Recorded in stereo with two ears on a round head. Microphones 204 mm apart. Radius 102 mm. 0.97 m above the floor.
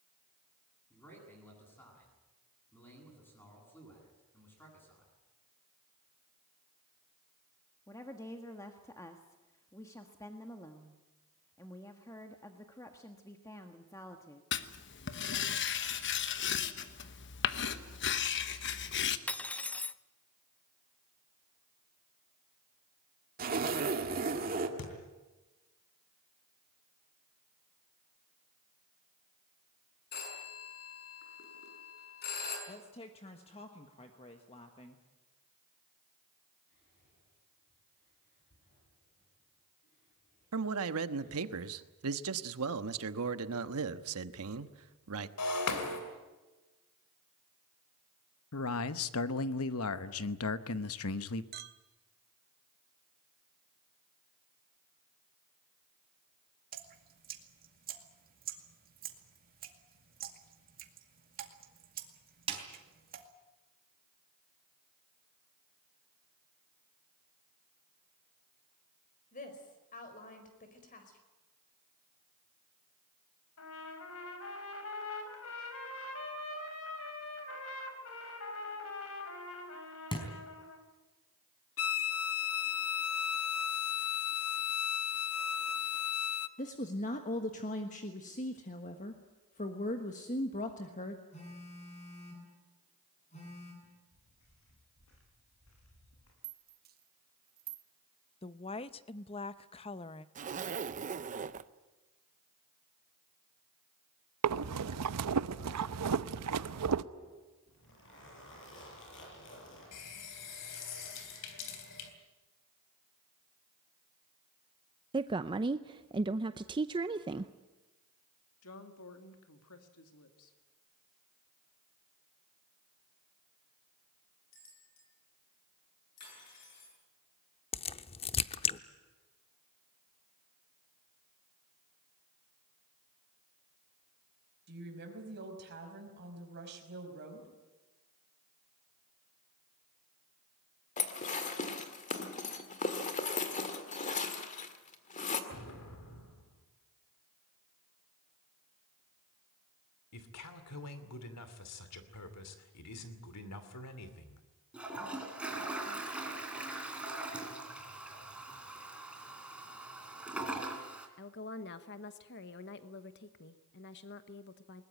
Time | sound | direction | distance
0.9 | a man speaking | 10° left (ahead or behind) | 9 m
7.9 | a woman speaking | 15° left (ahead or behind) | 1.4 m
14.5 | writing | 55° left (ahead or behind) | 1.2 m
19.3 | cutlery clinking | 5° left (ahead or behind) | 0.5 m
23.4 | a zipper | 40° right (ahead or behind) | 2 m
24.8 | a thud | 80° left | 3 m
30.1 | a phone ringing | 45° left (ahead or behind) | 5.5 m
32.7 | a woman speaking | 25° left (ahead or behind) | 1.5 m
36.7 | whispering | 50° left (ahead or behind) | 8 m
40.5 | a man speaking | 70° right (ahead or behind) | 1.2 m
45.4 | breaking glass | 75° left (ahead or behind) | 2.5 m
48.5 | a man speaking | 65° left (ahead or behind) | 1.0 m
51.5 | a clink | 45° right (ahead or behind) | 1.0 m
56.7 | dripping | 40° right (ahead or behind) | 2 m
62.5 | a snare drum | 25° right (ahead or behind) | 3.5 m
69.3 | a woman speaking | 35° left (ahead or behind) | 4.5 m
73.6 | a trumpet | 75° left (ahead or behind) | 4 m
80.1 | a thud | 20° left (ahead or behind) | 4 m
81.8 | a violin | 65° left (ahead or behind) | 0.9 m
86.6 | a woman speaking | 35° left (ahead or behind) | 1.4 m
91.3 | a phone buzzing | 30° left (ahead or behind) | 8.5 m
93.8 | footsteps | 65° left (ahead or behind) | 9 m
96.4 | a rattle | 45° right (ahead or behind) | 1.1 m
98.4 | a woman speaking | 25° left (ahead or behind) | 0.7 m
100.3 | a zipper | 35° right (ahead or behind) | 0.7 m
104.4 | breathing | 80° right | 0.8 m
107.7 | a zipper | 60° left (ahead or behind) | 8 m
109.9 | a running tap | 80° left | 3.5 m
115.1 | a woman speaking | 20° right (ahead or behind) | 0.6 m
118.6 | a woman speaking | 70° left (ahead or behind) | 2.5 m
124.5 | a bell | 65° left (ahead or behind) | 8 m
126.2 | cutlery clinking | 75° left (ahead or behind) | 9 m
127.7 | a crack | 25° left (ahead or behind) | 0.6 m
134.7 | a woman speaking | 50° right (ahead or behind) | 5 m
141.0 | dishes clattering | 35° left (ahead or behind) | 1.9 m
145.5 | an explosion | 80° left | 3.5 m
150.1 | a man speaking | 80° left | 2.5 m
154.7 | a toilet flushing | 5° right (ahead or behind) | 3 m
161.2 | a woman speaking | 50° left (ahead or behind) | 1.1 m